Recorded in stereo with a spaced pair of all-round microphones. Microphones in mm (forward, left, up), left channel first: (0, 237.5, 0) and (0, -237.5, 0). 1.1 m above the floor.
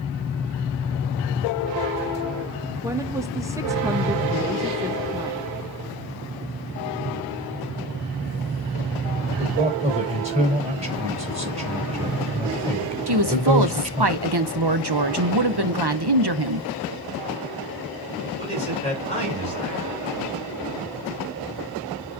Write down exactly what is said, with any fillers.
When it was the six hundred eighty-fifth night. What other internal attributes of such an object can I think? She was full of spite against Lord George and would have been glad to injure him. What is it that I desire?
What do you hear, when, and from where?
2.8 s a woman speaking: 5° right (ahead or behind), 1.0 m
9.4 s a man speaking: 15° right (ahead or behind), 2 m
13.1 s a woman speaking: 55° right (ahead or behind), 1.0 m
18.2 s a man speaking: 15° left (ahead or behind), 6 m